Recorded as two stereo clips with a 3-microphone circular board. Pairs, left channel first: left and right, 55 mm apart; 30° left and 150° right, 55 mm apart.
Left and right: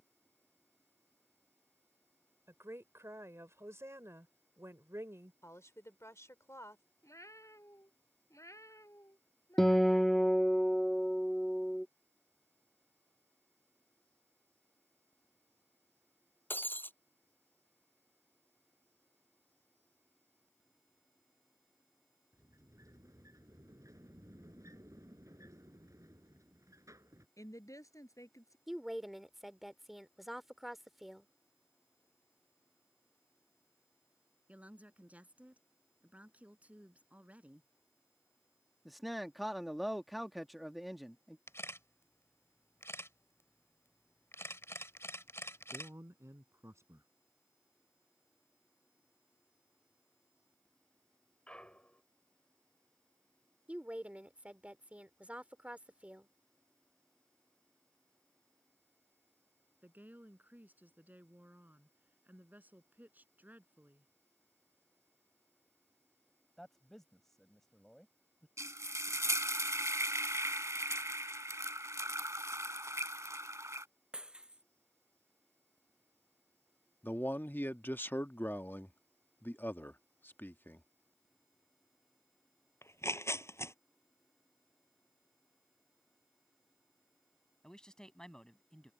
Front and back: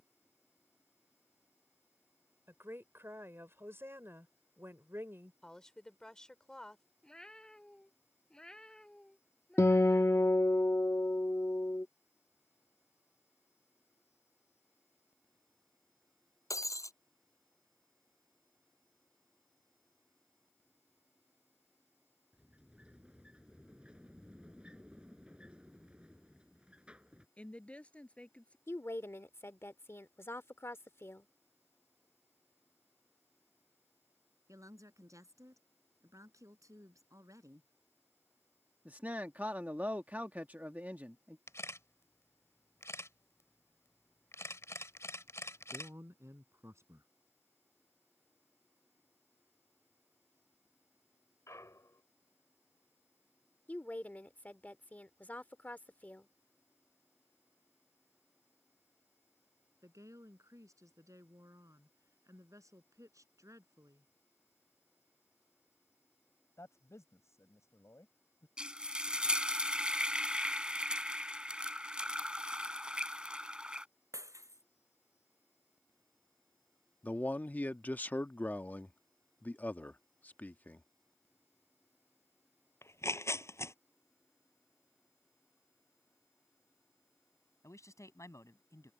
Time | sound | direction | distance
2.5 | a woman speaking | 115° right | ?
5.4 | a woman speaking | 105° left | ?
7.0 | a cat meowing | 105° left | ?
9.6 | a guitar | 10° left | ?
16.5 | breaking glass | 40° left | ?
22.3 | a sliding door | 80° right | ?
27.4 | a woman speaking | 95° left | ?
28.7 | a woman speaking | 5° right | ?
34.5 | a woman speaking | 155° right | ?
38.9 | a man speaking | straight behind | ?
41.5 | a camera shutter | 55° left | ?
45.7 | a man speaking | 120° right | ?
51.5 | a clunk | 20° left | ?
53.7 | a woman speaking | 30° right | ?
59.8 | a woman speaking | 145° right | ?
66.6 | a man speaking | 5° left | ?
68.6 | frying | 80° right | ?
74.1 | breaking glass | 165° right | ?
77.0 | a man speaking | 70° left | ?
82.8 | tearing paper | 60° left | ?
87.6 | a man speaking | 15° left | ?